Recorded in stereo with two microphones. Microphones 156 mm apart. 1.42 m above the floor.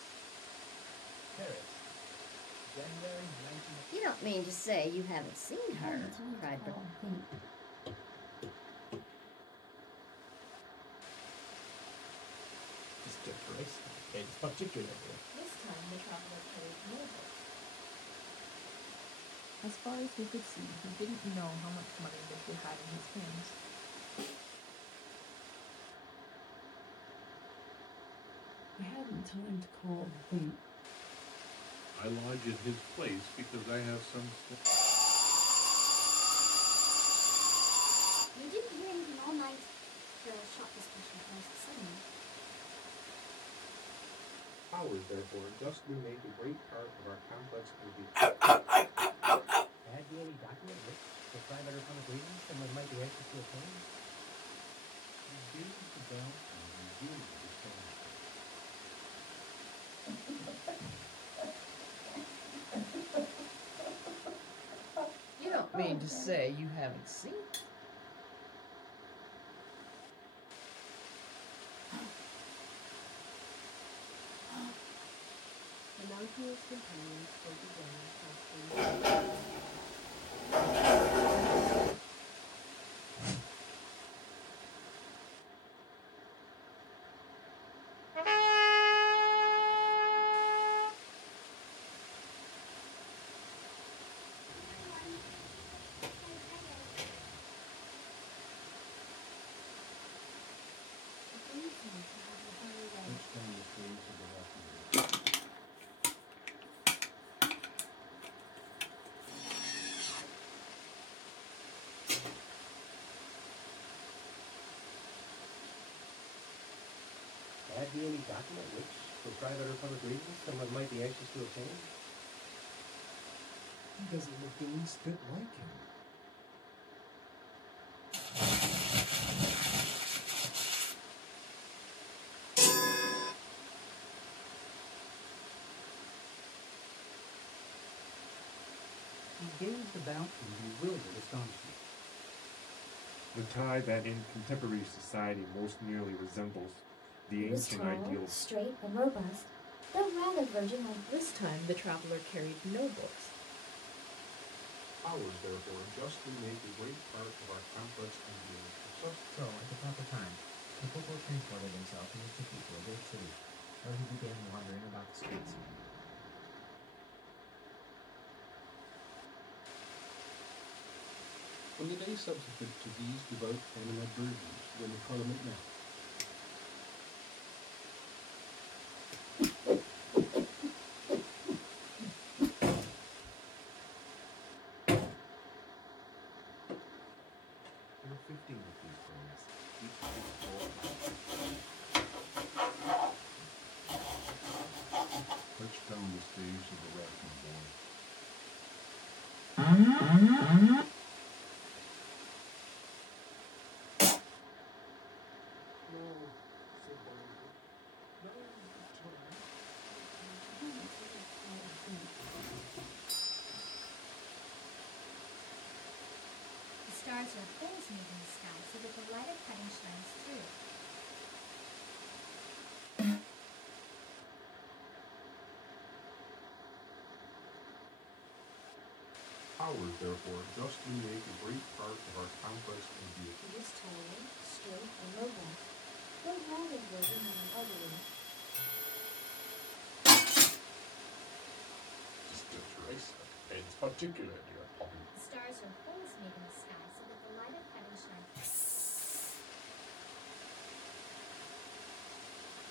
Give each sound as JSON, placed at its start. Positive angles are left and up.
{"t": 1.4, "sound": "a man speaking", "side_deg": 0, "distance_m": 1.2}
{"t": 3.9, "sound": "a woman speaking", "side_deg": 70, "distance_m": 0.6}
{"t": 5.7, "sound": "a woman speaking", "side_deg": -25, "distance_m": 1.6}
{"t": 7.3, "sound": "footsteps", "side_deg": 40, "distance_m": 2.0}
{"t": 13.0, "sound": "a man speaking", "side_deg": 45, "distance_m": 1.2}
{"t": 15.3, "sound": "a woman speaking", "side_deg": -50, "distance_m": 1.2}
{"t": 19.6, "sound": "a woman speaking", "side_deg": 25, "distance_m": 0.6}
{"t": 24.2, "sound": "a snare drum", "side_deg": 55, "distance_m": 0.8}
{"t": 28.8, "sound": "a woman speaking", "side_deg": 70, "distance_m": 1.4}
{"t": 31.9, "sound": "a man speaking", "side_deg": 80, "distance_m": 1.0}
{"t": 34.6, "sound": "an alarm", "side_deg": 65, "distance_m": 1.5}
{"t": 38.4, "sound": "a woman speaking", "side_deg": 70, "distance_m": 1.5}
{"t": 44.7, "sound": "a man speaking", "side_deg": -75, "distance_m": 1.0}
{"t": 48.1, "sound": "a dog barking", "side_deg": 0, "distance_m": 1.0}
{"t": 49.9, "sound": "a man speaking", "side_deg": 20, "distance_m": 0.8}
{"t": 55.3, "sound": "a man speaking", "side_deg": 60, "distance_m": 0.7}
{"t": 60.1, "sound": "laughter", "side_deg": 20, "distance_m": 1.1}
{"t": 65.4, "sound": "a woman speaking", "side_deg": -75, "distance_m": 0.7}
{"t": 67.5, "sound": "cutlery clinking", "side_deg": 40, "distance_m": 1.0}
{"t": 71.9, "sound": "a gasp", "side_deg": -25, "distance_m": 1.6}
{"t": 76.0, "sound": "a woman speaking", "side_deg": -5, "distance_m": 0.7}
{"t": 78.7, "sound": "a sliding door", "side_deg": 55, "distance_m": 1.4}
{"t": 83.2, "sound": "a whoosh", "side_deg": -15, "distance_m": 0.5}
{"t": 88.2, "sound": "a trumpet", "side_deg": -65, "distance_m": 0.7}
{"t": 94.5, "sound": "a child speaking", "side_deg": 45, "distance_m": 1.2}
{"t": 101.3, "sound": "a woman speaking", "side_deg": 70, "distance_m": 1.4}
{"t": 103.1, "sound": "a man speaking", "side_deg": -30, "distance_m": 0.7}
{"t": 104.9, "sound": "crushing", "side_deg": 45, "distance_m": 0.6}
{"t": 109.3, "sound": "a zipper", "side_deg": 25, "distance_m": 0.7}
{"t": 112.1, "sound": "dishes clattering", "side_deg": -45, "distance_m": 0.5}
{"t": 117.7, "sound": "a man speaking", "side_deg": -25, "distance_m": 1.2}
{"t": 124.0, "sound": "a man speaking", "side_deg": -75, "distance_m": 1.0}
{"t": 128.1, "sound": "crumpling", "side_deg": -40, "distance_m": 0.5}
{"t": 132.6, "sound": "a chime", "side_deg": 65, "distance_m": 0.9}
{"t": 139.4, "sound": "a man speaking", "side_deg": 15, "distance_m": 0.6}
{"t": 143.3, "sound": "a man speaking", "side_deg": 90, "distance_m": 0.7}
{"t": 147.4, "sound": "a woman speaking", "side_deg": -20, "distance_m": 1.4}
{"t": 151.1, "sound": "a woman speaking", "side_deg": -85, "distance_m": 0.6}
{"t": 155.0, "sound": "a man speaking", "side_deg": -50, "distance_m": 1.1}
{"t": 159.3, "sound": "a man speaking", "side_deg": 25, "distance_m": 1.1}
{"t": 165.2, "sound": "an explosion", "side_deg": -55, "distance_m": 0.8}
{"t": 171.8, "sound": "a man speaking", "side_deg": -25, "distance_m": 0.8}
{"t": 176.2, "sound": "a finger snap", "side_deg": 55, "distance_m": 0.6}
{"t": 179.4, "sound": "a whoosh", "side_deg": -30, "distance_m": 1.0}
{"t": 182.6, "sound": "a door slam", "side_deg": -70, "distance_m": 1.2}
{"t": 186.7, "sound": "footsteps", "side_deg": 5, "distance_m": 1.7}
{"t": 188.0, "sound": "a man speaking", "side_deg": -10, "distance_m": 1.3}
{"t": 190.0, "sound": "chopping", "side_deg": -5, "distance_m": 1.0}
{"t": 195.6, "sound": "a man speaking", "side_deg": 10, "distance_m": 0.6}
{"t": 199.6, "sound": "an alarm", "side_deg": -25, "distance_m": 0.5}
{"t": 204.0, "sound": "a clap", "side_deg": -45, "distance_m": 0.6}
{"t": 205.9, "sound": "a man speaking", "side_deg": -55, "distance_m": 1.2}
{"t": 210.5, "sound": "a woman speaking", "side_deg": 70, "distance_m": 1.3}
{"t": 212.2, "sound": "a doorbell", "side_deg": 30, "distance_m": 0.8}
{"t": 216.9, "sound": "a woman speaking", "side_deg": -80, "distance_m": 1.2}
{"t": 223.0, "sound": "a snare drum", "side_deg": 10, "distance_m": 0.6}
{"t": 229.6, "sound": "a man speaking", "side_deg": -20, "distance_m": 1.5}
{"t": 233.4, "sound": "a woman speaking", "side_deg": -20, "distance_m": 1.3}
{"t": 237.0, "sound": "a bell", "side_deg": 50, "distance_m": 0.9}
{"t": 240.1, "sound": "breaking glass", "side_deg": -30, "distance_m": 1.2}
{"t": 242.3, "sound": "a man speaking", "side_deg": -20, "distance_m": 1.4}
{"t": 245.1, "sound": "a woman speaking", "side_deg": 65, "distance_m": 1.3}
{"t": 248.3, "sound": "a hiss", "side_deg": 40, "distance_m": 0.9}